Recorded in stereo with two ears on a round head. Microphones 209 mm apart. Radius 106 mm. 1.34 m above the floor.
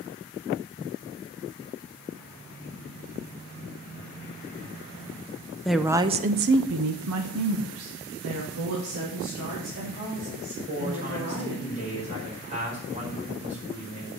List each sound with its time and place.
5.7 s a woman speaking: centre (ahead or behind), 0.9 m; by 11.7 s 55° right (ahead or behind), 5.5 m
10.7 s a man speaking: 30° right (ahead or behind), 5.5 m